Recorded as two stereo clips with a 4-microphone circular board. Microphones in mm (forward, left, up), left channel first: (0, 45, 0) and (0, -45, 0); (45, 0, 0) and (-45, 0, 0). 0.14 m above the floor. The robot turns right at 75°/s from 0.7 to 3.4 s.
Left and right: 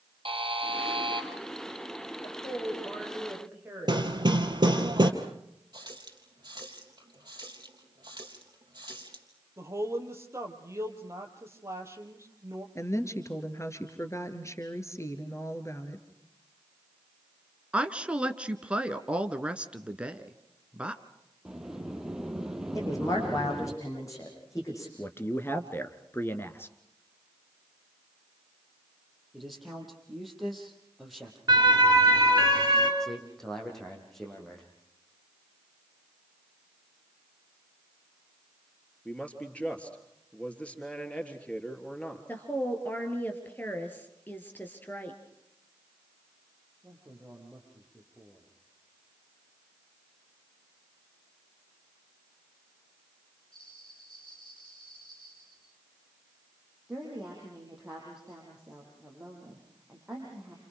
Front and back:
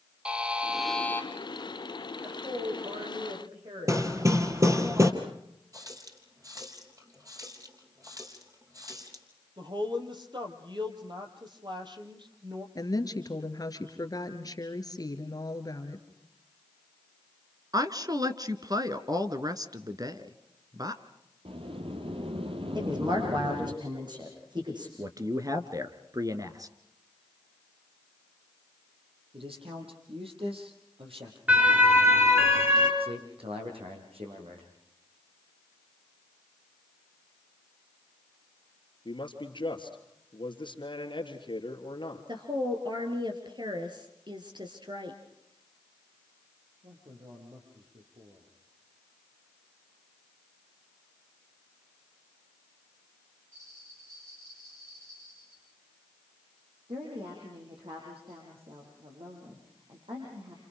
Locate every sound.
0.2 s a buzzer: 100° right, 1.6 m; by 1.3 s 60° right, 1.6 m
2.2 s a woman speaking: 105° left, 9.5 m; by 4.9 s 165° right, 9.5 m
3.9 s hammering: 125° right, 2 m
5.7 s a running tap: 130° right, 3 m
9.6 s a woman speaking: 150° right, 3.5 m
12.8 s a woman speaking: 40° left, 2.5 m
17.7 s a woman speaking: 165° right, 1.5 m
21.4 s a sliding door: 175° right, 1.1 m
22.8 s a woman speaking: 145° left, 9.5 m
25.0 s a man speaking: 145° left, 1.6 m
29.3 s a man speaking: straight behind, 5.5 m
31.5 s a siren: 115° right, 3.5 m; by 32.9 s 130° right, 4.5 m
33.0 s a man speaking: 175° left, 6 m
39.0 s a man speaking: 15° left, 3 m
42.3 s a woman speaking: 155° left, 3.5 m
46.8 s a man speaking: straight behind, 5.5 m
53.5 s a bell: 120° left, 9 m
56.9 s a woman speaking: 175° right, 6 m